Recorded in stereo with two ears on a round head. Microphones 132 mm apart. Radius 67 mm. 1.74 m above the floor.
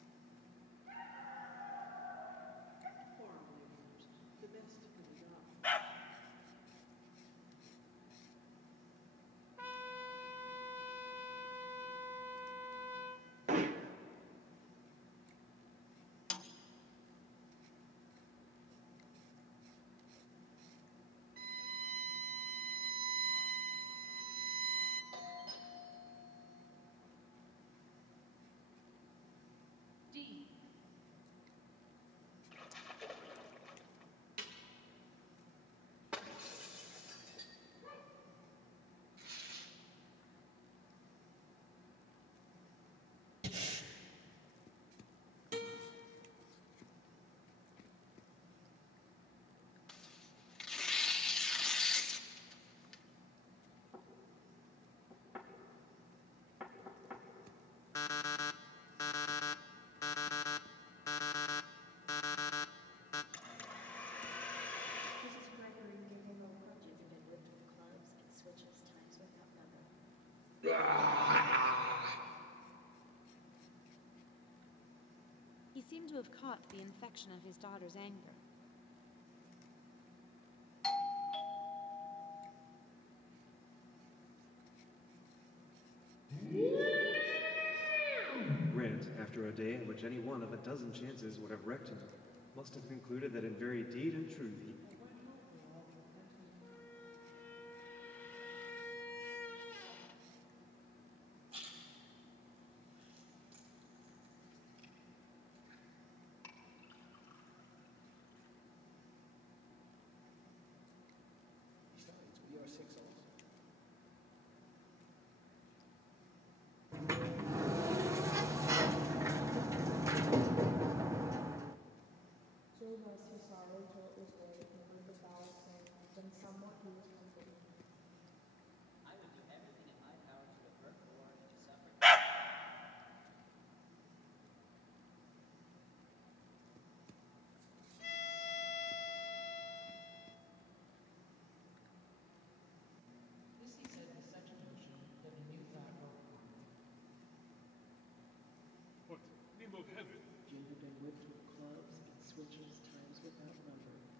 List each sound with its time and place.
0.9 s a dog barking: 55° right (ahead or behind), 7 m; by 2.9 s 50° right (ahead or behind), 5 m
3.0 s a woman speaking: 70° right (ahead or behind), 5 m
5.6 s a dog barking: 15° left (ahead or behind), 1.4 m
9.6 s a trumpet: 15° right (ahead or behind), 1.4 m
13.5 s hammering: 50° right (ahead or behind), 0.7 m
16.3 s a snare drum: 10° left (ahead or behind), 1.0 m
21.4 s a violin: 70° right (ahead or behind), 0.8 m
25.1 s a doorbell: 35° right (ahead or behind), 3.5 m
30.1 s a woman speaking: 65° right (ahead or behind), 2 m
32.5 s a splash: centre (ahead or behind), 1.6 m
34.4 s a snare drum: 60° right (ahead or behind), 2.5 m
36.1 s breaking glass: 10° right (ahead or behind), 3 m
39.2 s tearing paper: 75° right (ahead or behind), 1.9 m
43.4 s breathing: 50° right (ahead or behind), 2 m
45.5 s a guitar: 50° right (ahead or behind), 3 m
49.9 s tearing paper: 5° left (ahead or behind), 1.2 m
53.9 s knocking: 10° right (ahead or behind), 3 m
58.0 s an alarm clock: 20° left (ahead or behind), 0.8 m
63.3 s a blender: 10° left (ahead or behind), 6.5 m
65.2 s a woman speaking: 80° right, 5 m
66.8 s a woman speaking: 30° right (ahead or behind), 3.5 m
70.6 s a scream: 85° right, 3 m
75.8 s a woman speaking: 35° left (ahead or behind), 0.6 m
80.8 s a doorbell: 5° left (ahead or behind), 0.5 m
86.3 s a scream: 5° right (ahead or behind), 8 m
88.7 s a man speaking: 5° left (ahead or behind), 1.9 m
94.8 s a woman speaking: 30° right (ahead or behind), 5 m
96.6 s a squeak: 15° left (ahead or behind), 1.5 m
101.5 s a splash: 40° right (ahead or behind), 4 m
106.4 s a clink: 15° left (ahead or behind), 3 m
111.9 s a man speaking: 75° right (ahead or behind), 3 m
116.9 s a sliding door: 20° right (ahead or behind), 0.6 m
122.7 s a woman speaking: 35° right (ahead or behind), 2.5 m
129.0 s a man speaking: 35° right (ahead or behind), 5.5 m
132.0 s a dog barking: 5° right (ahead or behind), 1.3 m
138.0 s a violin: 50° left (ahead or behind), 1.2 m
143.6 s a woman speaking: 50° right (ahead or behind), 8 m
149.1 s a man speaking: centre (ahead or behind), 1.8 m
150.5 s a woman speaking: 80° right, 3 m